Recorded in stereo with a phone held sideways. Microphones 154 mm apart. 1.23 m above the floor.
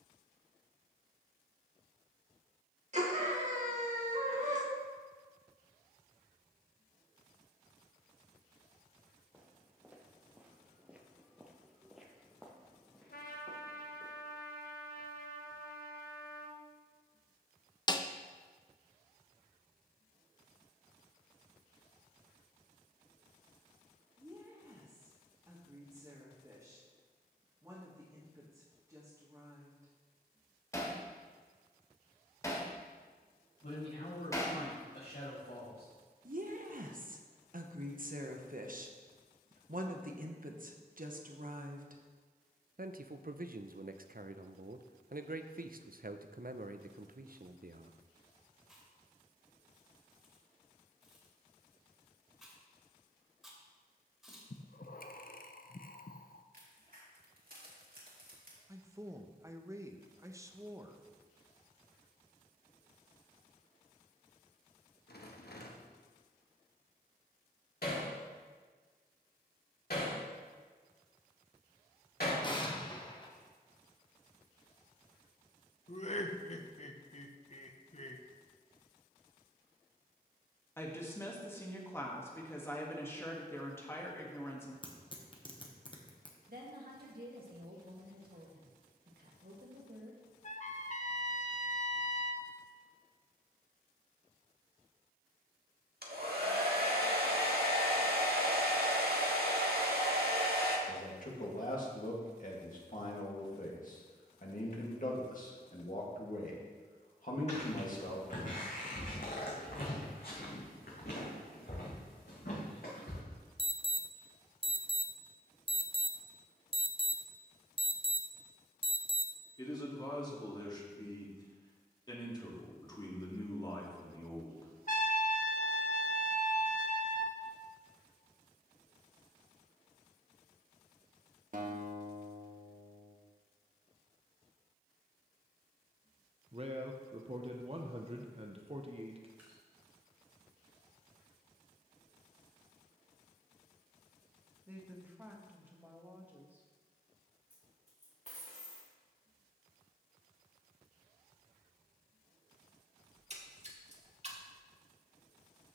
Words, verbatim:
One of the infants just arrived. When the hour of night, a shadow falls. Yes, agreed Sarahfish. One of the infants just arrived. Plentiful provisions were next carried on board, and a great feast was held to commemorate the completion of the ark. I formed, I raved, I swore. I have dismissed the senior class because I have been assured of their entire ignorance. Then the hunter did as the old woman had told him. He cut open the bird. As I took a last look at his fine old face, I named him Douglas and walked away, humming to myself. It is advisable there should be an interval between the new life and the old. Rare reported one hundred forty-eight cases. They've been tracked into my lodges.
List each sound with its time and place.
2.9 s a scream: 45° right (ahead or behind), 2 m
9.3 s footsteps: 10° right (ahead or behind), 2.5 m; by 14.1 s 5° left (ahead or behind), 4 m
13.1 s a trumpet: 65° left (ahead or behind), 1.1 m
17.9 s a snare drum: 25° left (ahead or behind), 0.5 m
24.2 s a woman speaking: 20° right (ahead or behind), 1.8 m
30.7 s hammering: 20° left (ahead or behind), 1.8 m
33.6 s a man speaking: 85° left, 2.5 m
36.2 s a woman speaking: 60° right (ahead or behind), 1.0 m
42.8 s a man speaking: 60° right (ahead or behind), 0.6 m
48.7 s chewing: centre (ahead or behind), 2.5 m
54.5 s breathing: 60° left (ahead or behind), 0.6 m
56.5 s a crack: 60° right (ahead or behind), 2.5 m
58.7 s a man speaking: 20° right (ahead or behind), 0.7 m
65.1 s a rattle: 80° left, 1.0 m
67.8 s hammering: 70° left (ahead or behind), 2.5 m
72.4 s an explosion: 30° left (ahead or behind), 1.1 m
75.9 s laughter: 45° left (ahead or behind), 0.9 m
80.8 s a woman speaking: 15° left (ahead or behind), 1.7 m
84.8 s tearing paper: 30° left (ahead or behind), 1.1 m
86.5 s a woman speaking: 70° right (ahead or behind), 2 m
90.4 s a trumpet: 50° left (ahead or behind), 0.6 m
96.0 s a hair dryer: 70° right (ahead or behind), 1.5 m
100.9 s a man speaking: 55° left (ahead or behind), 2 m
107.5 s footsteps: 45° left (ahead or behind), 3.5 m; by 113.2 s 75° left (ahead or behind), 4.5 m
113.6 s an alarm: 35° right (ahead or behind), 0.8 m
119.6 s a man speaking: 25° left (ahead or behind), 1.9 m
124.9 s a trumpet: 55° left (ahead or behind), 1.2 m
131.5 s a guitar: 55° right (ahead or behind), 1.1 m
136.5 s a man speaking: 35° right (ahead or behind), 0.7 m
139.4 s dripping: 10° right (ahead or behind), 2.5 m
144.7 s a woman speaking: 10° right (ahead or behind), 1.4 m
147.5 s a dropped coin: 45° left (ahead or behind), 4 m
153.1 s a splash: 45° right (ahead or behind), 1.2 m